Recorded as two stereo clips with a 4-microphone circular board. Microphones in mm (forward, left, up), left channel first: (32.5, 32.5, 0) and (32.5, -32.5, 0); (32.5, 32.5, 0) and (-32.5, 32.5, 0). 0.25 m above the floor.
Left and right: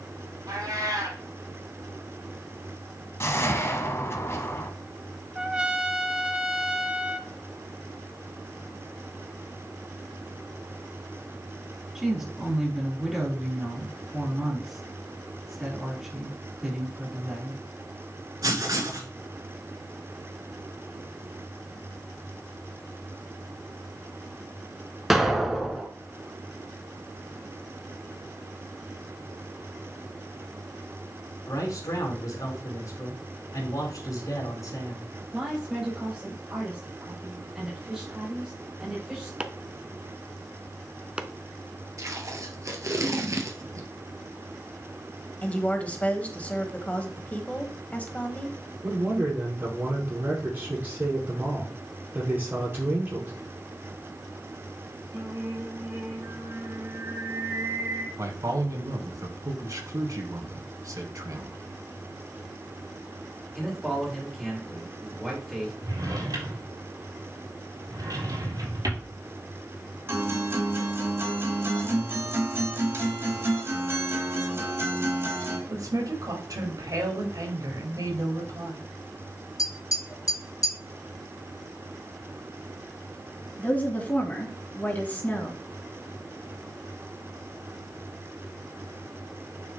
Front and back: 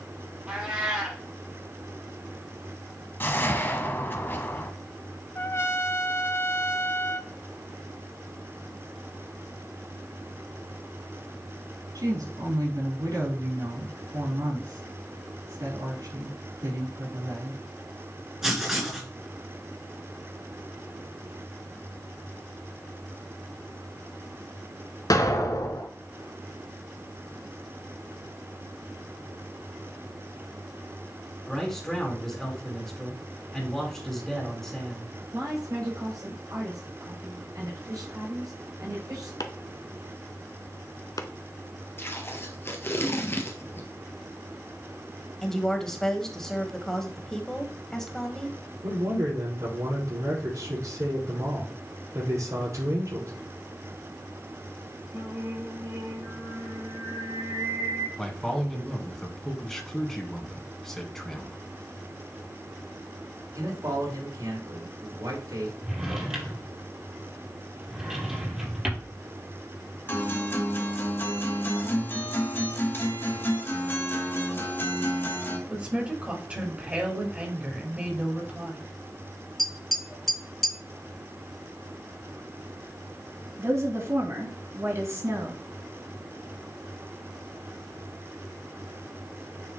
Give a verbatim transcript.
Jean's only been a widow, you know, four months, said Archie, bidding for the leg. Bryce drowned his elf minstrel and watched his dead on sand. My Smerdykov's an artist at copy, and at fish patterns, and at fish... And you are disposed to serve the cause of the people? Asked Gandhi. What wonder then that one of the records should say of them all that they saw two angels. By falling in love with a Polish clergywoman, said Trim. Kenneth followed him mechanically, with white face. But Smerdyakov turned pale with anger and made no reply. Those of the former, white as snow.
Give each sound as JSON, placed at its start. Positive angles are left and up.
{"t": 0.5, "sound": "a cat meowing", "azimuth_deg": -110, "distance_m": 4.0}
{"t": 3.2, "sound": "a whoosh", "azimuth_deg": 50, "distance_m": 1.1}
{"t": 5.3, "sound": "a trumpet", "azimuth_deg": -20, "distance_m": 0.7}
{"t": 11.9, "sound": "a woman speaking", "azimuth_deg": -175, "distance_m": 5.0}
{"t": 18.4, "sound": "writing", "azimuth_deg": -100, "distance_m": 3.0}
{"t": 25.1, "sound": "an explosion", "azimuth_deg": -5, "distance_m": 1.5}
{"t": 31.5, "sound": "a man speaking", "azimuth_deg": 85, "distance_m": 3.5}
{"t": 35.3, "sound": "a woman speaking", "azimuth_deg": -170, "distance_m": 5.0}
{"t": 39.4, "sound": "chopping", "azimuth_deg": -20, "distance_m": 0.7}
{"t": 42.0, "sound": "tape being pulled", "azimuth_deg": -50, "distance_m": 1.5}
{"t": 45.4, "sound": "a woman speaking", "azimuth_deg": 70, "distance_m": 1.4}
{"t": 48.8, "sound": "a man speaking", "azimuth_deg": -150, "distance_m": 5.5}
{"t": 55.1, "sound": "singing", "azimuth_deg": -140, "distance_m": 4.5}
{"t": 58.2, "sound": "a man speaking", "azimuth_deg": -85, "distance_m": 2.0}
{"t": 63.5, "sound": "a man speaking", "azimuth_deg": 180, "distance_m": 4.5}
{"t": 65.8, "sound": "a drawer", "azimuth_deg": -100, "distance_m": 3.5}
{"t": 70.1, "sound": "a guitar", "azimuth_deg": -50, "distance_m": 3.0}
{"t": 75.7, "sound": "a woman speaking", "azimuth_deg": -110, "distance_m": 5.5}
{"t": 79.6, "sound": "tapping", "azimuth_deg": 90, "distance_m": 3.5}
{"t": 83.6, "sound": "a woman speaking", "azimuth_deg": 145, "distance_m": 2.5}